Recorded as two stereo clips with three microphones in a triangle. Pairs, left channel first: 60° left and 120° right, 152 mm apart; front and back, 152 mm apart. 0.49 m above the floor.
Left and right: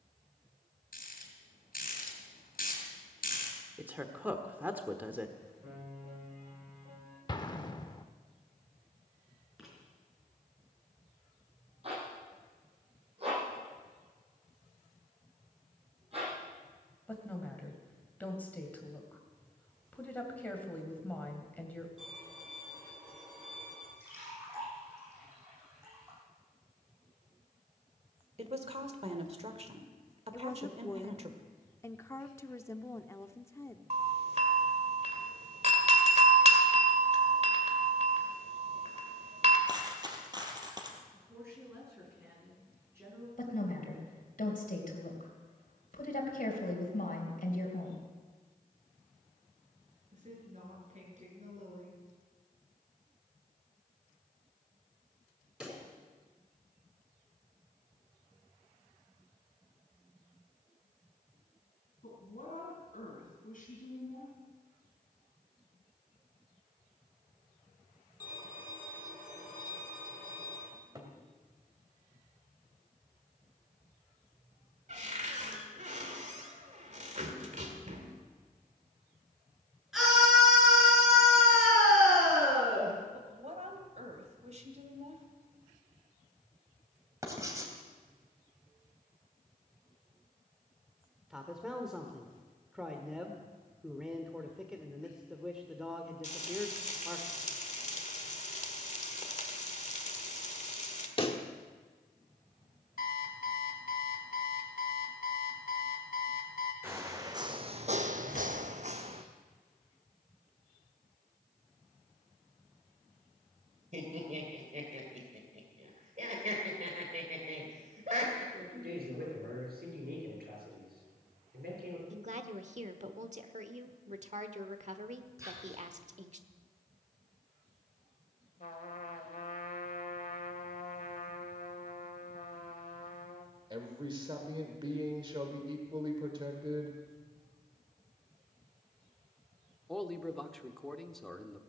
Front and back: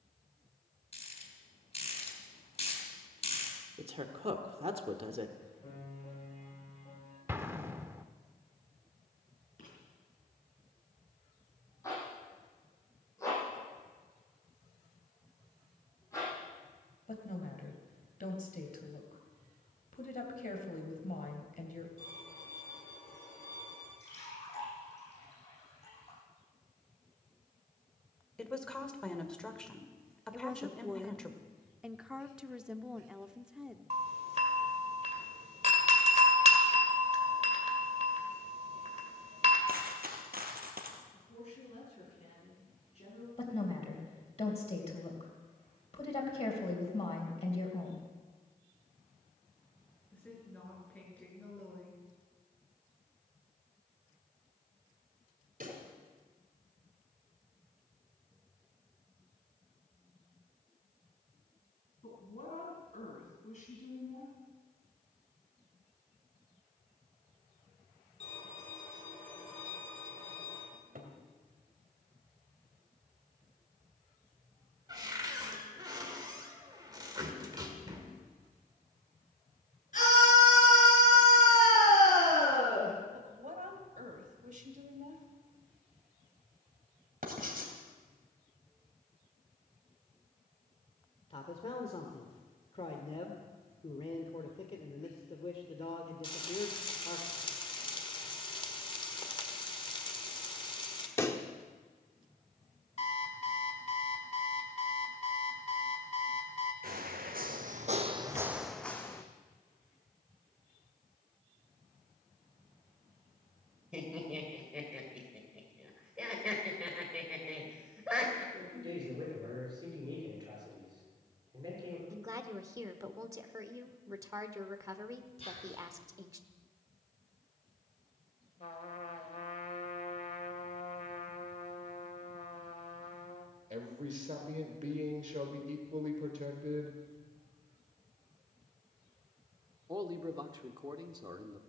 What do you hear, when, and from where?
0.9 s a rattle: 45° left, 4 m
3.8 s a woman speaking: 170° left, 1.2 m
5.6 s a piano: 60° right, 8.5 m
7.3 s an explosion: 110° left, 0.9 m
9.6 s writing: 30° right, 5 m
11.8 s a zipper: 70° right, 8.5 m
17.1 s a woman speaking: 20° right, 2.5 m
22.0 s a violin: 30° right, 6.5 m
24.0 s a splash: 50° right, 9 m
28.4 s a woman speaking: 85° right, 1.3 m
30.3 s a woman speaking: 100° left, 0.7 m
33.9 s a doorbell: 150° right, 2 m
39.7 s a dropped coin: straight behind, 2.5 m
41.1 s a woman speaking: 45° right, 6.5 m
43.4 s a woman speaking: 40° left, 3 m
50.1 s a woman speaking: 80° right, 6 m
55.6 s a pop: 155° left, 4.5 m
62.0 s a woman speaking: 35° left, 5 m
68.2 s a violin: 45° right, 8.5 m
70.7 s a cupboard door: straight behind, 2.5 m
74.9 s a cupboard door: 125° right, 1.9 m
79.9 s a scream: 35° right, 6 m
83.1 s a woman speaking: 155° right, 2.5 m
87.2 s writing: 170° left, 3 m
91.3 s a man speaking: 35° right, 1.3 m
96.2 s frying: 45° left, 1.6 m
101.2 s a pop: 60° left, 1.2 m
103.0 s an alarm clock: 45° left, 2.0 m
106.8 s footsteps: 165° left, 1.9 m; by 109.2 s 70° right, 1.7 m
108.2 s tearing paper: 30° left, 5 m
113.9 s laughter: 100° right, 2.5 m
118.5 s a man speaking: 115° right, 8 m
122.1 s a woman speaking: 120° right, 1.1 m
125.4 s whispering: 50° right, 6 m
128.6 s a trumpet: 35° left, 1.3 m
133.7 s a man speaking: 170° right, 1.5 m
139.9 s a man speaking: 145° left, 1.1 m